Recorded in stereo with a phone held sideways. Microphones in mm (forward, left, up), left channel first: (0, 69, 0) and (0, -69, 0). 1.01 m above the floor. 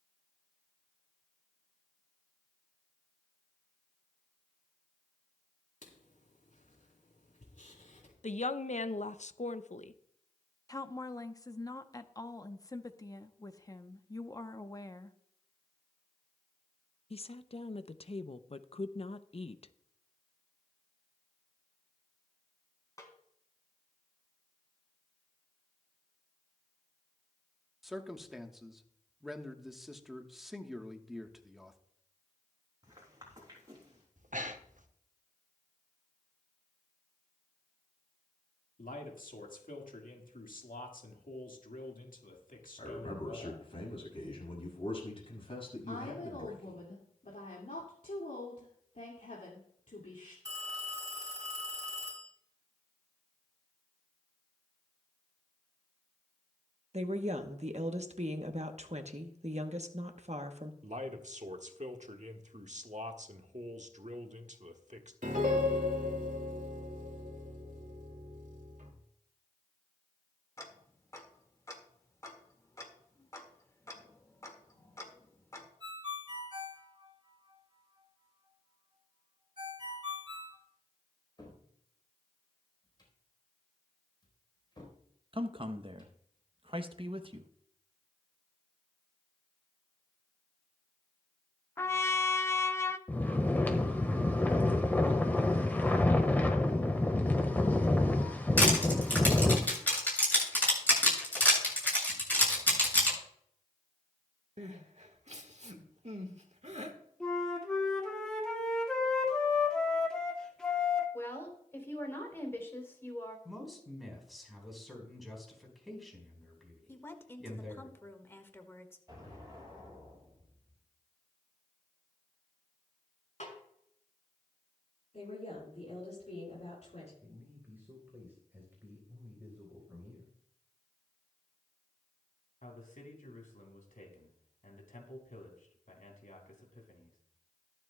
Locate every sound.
5.8 s writing: 65° left (ahead or behind), 3.5 m
8.2 s a woman speaking: 55° left (ahead or behind), 0.6 m
10.7 s a woman speaking: 25° left (ahead or behind), 0.7 m
17.1 s a woman speaking: 45° left (ahead or behind), 0.6 m
23.0 s a snare drum: 25° left (ahead or behind), 2.5 m
27.8 s a man speaking: 5° right (ahead or behind), 1.1 m
32.8 s footsteps: 30° right (ahead or behind), 3.5 m; by 34.1 s 35° right (ahead or behind), 4 m
34.2 s breathing: 65° right (ahead or behind), 1.0 m
38.8 s a man speaking: 75° left (ahead or behind), 1.7 m
42.8 s a man speaking: 40° left (ahead or behind), 6.5 m
45.9 s a woman speaking: 60° left (ahead or behind), 2 m
50.5 s a phone ringing: 25° right (ahead or behind), 8 m
56.9 s a woman speaking: 55° right (ahead or behind), 0.9 m
60.8 s a man speaking: 60° right (ahead or behind), 1.3 m
65.2 s a piano: 65° right (ahead or behind), 2.5 m
70.6 s ticking: 20° left (ahead or behind), 1.8 m
75.8 s a ringtone: 35° right (ahead or behind), 7 m
81.4 s a cupboard door: 30° left (ahead or behind), 4 m
85.3 s a man speaking: 40° right (ahead or behind), 0.8 m
91.8 s a trumpet: 20° left (ahead or behind), 0.5 m
93.1 s snoring: 10° left (ahead or behind), 1.3 m
98.6 s crushing: 10° left (ahead or behind), 7.5 m
104.6 s crying: 55° right (ahead or behind), 1.4 m
107.2 s a flute: 5° left (ahead or behind), 1.9 m
111.1 s a woman speaking: 20° left (ahead or behind), 3.5 m
113.5 s a man speaking: centre (ahead or behind), 4.5 m
116.9 s a woman speaking: 15° left (ahead or behind), 1.5 m
119.1 s an explosion: 25° right (ahead or behind), 7.5 m
123.4 s a snare drum: 55° left (ahead or behind), 6 m
125.1 s a woman speaking: 50° left (ahead or behind), 7.5 m
127.2 s a man speaking: 15° right (ahead or behind), 3.5 m
132.6 s a man speaking: 70° left (ahead or behind), 3.5 m